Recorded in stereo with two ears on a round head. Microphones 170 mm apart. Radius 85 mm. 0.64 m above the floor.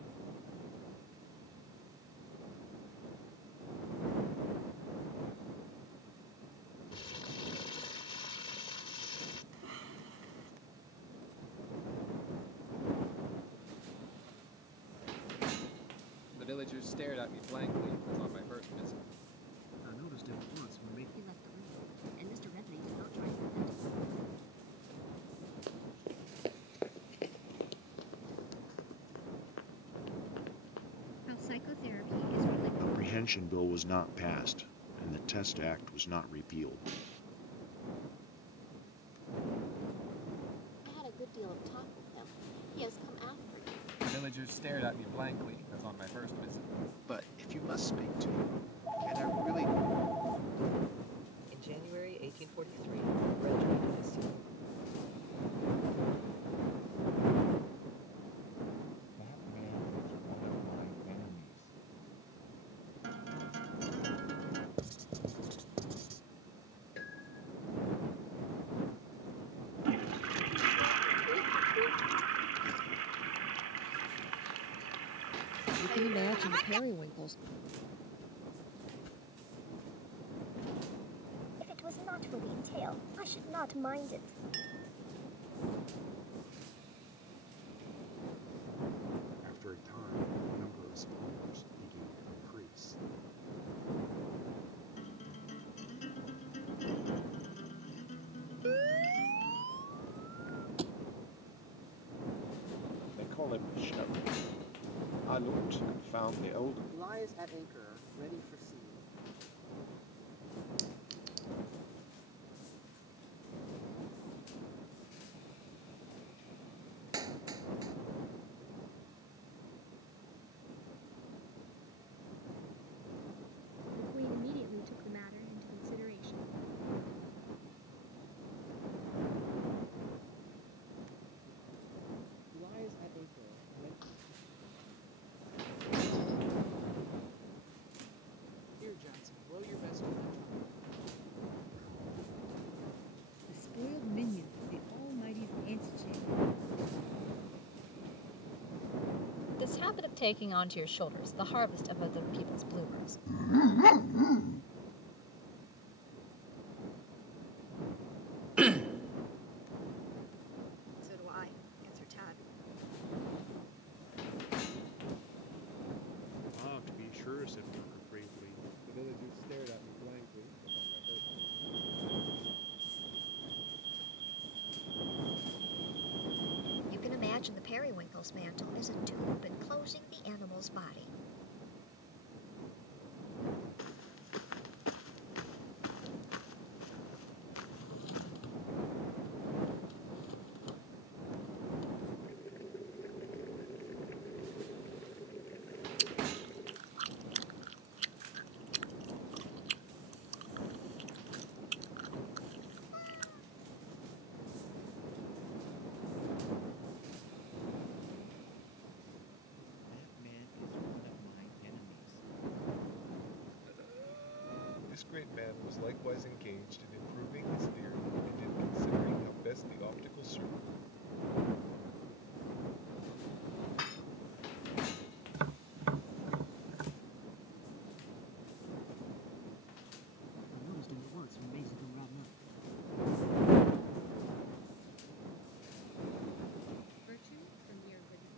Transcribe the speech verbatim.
The villagers stared at me blankly on my first visit. I noticed him once when we... He left the room, and Mister Redley did not try to prevent him. How psychotherapy is really... The Comprehension Bill was not passed, and the Test Act was not repealed. I had a good deal of talk with him. He has come after you. The villagers stared at me blankly as on my first visit. But if you must speak to me, and I really... In January eighteen forty-three, I graduated as senior. That man was one of my enemies. You can imagine the periwinkles. If it was not for the tail, I should not mind it. After a time, the number of spawners began to increase. They call him the sheriff. I looked and found the old... Lies at anchor, ready for sea. The Queen immediately took the matter into consideration. Lies at anchor, ready for sea. Here, Johnson, blow your best on that. The spoiled minion of the Almighty's antechamber. This habit of taking onto your shoulders the harvest of other people's bloomers. So do I, answered Tad. Ah, to be sure, said Parker gravely. The villagers stared at me blankly upon my first visit. You can imagine the periwinkle's mantle is a tube enclosing the animal's body. This great man was likewise engaged in improving his theory and in considering how best the optical circle. I noticed him at once when Mason come riding up. Virtue from mere goodness.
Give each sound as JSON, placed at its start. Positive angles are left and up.
{"t": 6.9, "sound": "crumpling", "side_deg": 25}
{"t": 9.5, "sound": "a cough", "side_deg": -75}
{"t": 16.4, "sound": "a man speaking", "side_deg": 5}
{"t": 19.8, "sound": "a man speaking", "side_deg": 60}
{"t": 21.2, "sound": "a woman speaking", "side_deg": -50}
{"t": 25.7, "sound": "running footsteps", "side_deg": -60}
{"t": 31.3, "sound": "a woman speaking", "side_deg": 70}
{"t": 32.8, "sound": "a man speaking", "side_deg": 50}
{"t": 36.9, "sound": "a snare drum", "side_deg": -35}
{"t": 40.9, "sound": "a woman speaking", "side_deg": 25}
{"t": 44.0, "sound": "a man speaking", "side_deg": -10}
{"t": 47.1, "sound": "a man speaking", "side_deg": 0}
{"t": 48.7, "sound": "a phone ringing", "side_deg": 5}
{"t": 51.5, "sound": "a man speaking", "side_deg": -40}
{"t": 59.2, "sound": "a man speaking", "side_deg": 40}
{"t": 63.0, "sound": "a guitar", "side_deg": -75}
{"t": 64.8, "sound": "writing", "side_deg": -30}
{"t": 67.0, "sound": "a piano", "side_deg": 65}
{"t": 69.8, "sound": "a toilet flushing", "side_deg": -85}
{"t": 75.8, "sound": "a woman speaking", "side_deg": 25}
{"t": 77.5, "sound": "a whoosh", "side_deg": 75}
{"t": 81.6, "sound": "a woman speaking", "side_deg": -10}
{"t": 84.5, "sound": "a clink", "side_deg": -80}
{"t": 89.4, "sound": "a man speaking", "side_deg": -20}
{"t": 95.0, "sound": "a guitar", "side_deg": 40}
{"t": 98.7, "sound": "a siren", "side_deg": -65}
{"t": 100.8, "sound": "a thud", "side_deg": -35}
{"t": 103.2, "sound": "a man speaking", "side_deg": 35}
{"t": 106.9, "sound": "a man speaking", "side_deg": -15}
{"t": 110.8, "sound": "a clink", "side_deg": -85}
{"t": 117.1, "sound": "a clap", "side_deg": -20}
{"t": 124.0, "sound": "a woman speaking", "side_deg": -85}
{"t": 132.5, "sound": "a man speaking", "side_deg": -45}
{"t": 134.0, "sound": "keys jangling", "side_deg": 80}
{"t": 138.8, "sound": "a woman speaking", "side_deg": -35}
{"t": 141.7, "sound": "an explosion", "side_deg": -40}
{"t": 143.5, "sound": "a woman speaking", "side_deg": 40}
{"t": 149.6, "sound": "a woman speaking", "side_deg": 30}
{"t": 153.3, "sound": "a dog barking", "side_deg": 75}
{"t": 158.6, "sound": "throat clearing", "side_deg": -5}
{"t": 161.0, "sound": "a woman speaking", "side_deg": -70}
{"t": 166.5, "sound": "a man speaking", "side_deg": 60}
{"t": 168.9, "sound": "a man speaking", "side_deg": -50}
{"t": 170.7, "sound": "a fire alarm", "side_deg": -65}
{"t": 176.9, "sound": "a woman speaking", "side_deg": 65}
{"t": 183.8, "sound": "footsteps", "side_deg": 75}
{"t": 187.7, "sound": "a drawer", "side_deg": 80}
{"t": 192.2, "sound": "boiling", "side_deg": 15}
{"t": 196.0, "sound": "chewing", "side_deg": -40}
{"t": 202.9, "sound": "a cat meowing", "side_deg": 75}
{"t": 209.9, "sound": "a man speaking", "side_deg": 60}
{"t": 213.5, "sound": "breathing", "side_deg": -65}
{"t": 214.9, "sound": "a man speaking", "side_deg": 50}
{"t": 223.8, "sound": "dishes clattering", "side_deg": 70}
{"t": 225.3, "sound": "tapping", "side_deg": -80}
{"t": 230.5, "sound": "a man speaking", "side_deg": 35}
{"t": 237.0, "sound": "a woman speaking", "side_deg": 70}